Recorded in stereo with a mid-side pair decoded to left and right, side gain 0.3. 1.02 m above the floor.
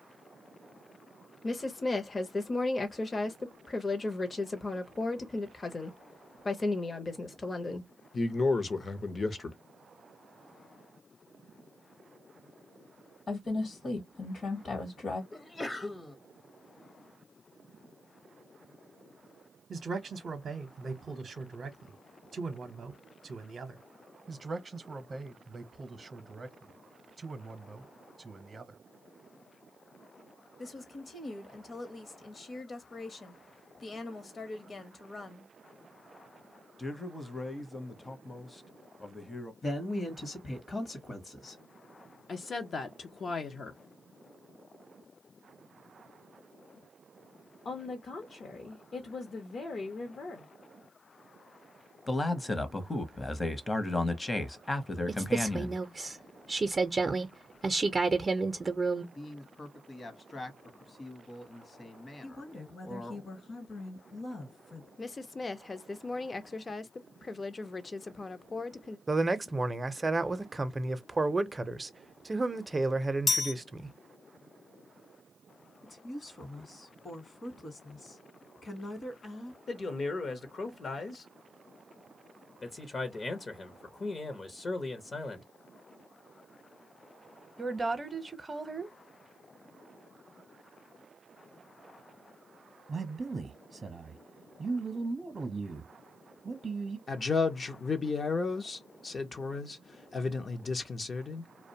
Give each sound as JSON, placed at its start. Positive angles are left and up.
{"t": 1.4, "sound": "a woman speaking", "azimuth_deg": 45, "distance_m": 0.6}
{"t": 8.1, "sound": "a man speaking", "azimuth_deg": 55, "distance_m": 0.6}
{"t": 13.3, "sound": "a woman speaking", "azimuth_deg": 70, "distance_m": 1.2}
{"t": 15.3, "sound": "a sneeze", "azimuth_deg": 50, "distance_m": 0.8}
{"t": 19.7, "sound": "a man speaking", "azimuth_deg": -55, "distance_m": 0.7}
{"t": 24.3, "sound": "a man speaking", "azimuth_deg": -40, "distance_m": 0.7}
{"t": 30.6, "sound": "a woman speaking", "azimuth_deg": 60, "distance_m": 0.9}
{"t": 36.8, "sound": "a man speaking", "azimuth_deg": 30, "distance_m": 0.7}
{"t": 39.6, "sound": "a man speaking", "azimuth_deg": 55, "distance_m": 0.9}
{"t": 42.3, "sound": "a woman speaking", "azimuth_deg": 70, "distance_m": 0.5}
{"t": 47.6, "sound": "a woman speaking", "azimuth_deg": 70, "distance_m": 0.7}
{"t": 52.1, "sound": "a man speaking", "azimuth_deg": 35, "distance_m": 0.7}
{"t": 55.1, "sound": "a woman speaking", "azimuth_deg": -40, "distance_m": 0.5}
{"t": 59.1, "sound": "a man speaking", "azimuth_deg": 50, "distance_m": 0.9}
{"t": 62.2, "sound": "a woman speaking", "azimuth_deg": 60, "distance_m": 1.3}
{"t": 65.0, "sound": "a woman speaking", "azimuth_deg": 45, "distance_m": 0.5}
{"t": 69.1, "sound": "a man speaking", "azimuth_deg": -25, "distance_m": 0.5}
{"t": 73.3, "sound": "a chime", "azimuth_deg": 60, "distance_m": 0.7}
{"t": 75.8, "sound": "a woman speaking", "azimuth_deg": 55, "distance_m": 1.1}
{"t": 79.7, "sound": "a man speaking", "azimuth_deg": 65, "distance_m": 0.8}
{"t": 82.6, "sound": "a man speaking", "azimuth_deg": 55, "distance_m": 0.7}
{"t": 87.6, "sound": "a woman speaking", "azimuth_deg": -25, "distance_m": 0.7}
{"t": 92.9, "sound": "a man speaking", "azimuth_deg": -45, "distance_m": 0.8}
{"t": 97.1, "sound": "a man speaking", "azimuth_deg": 55, "distance_m": 0.5}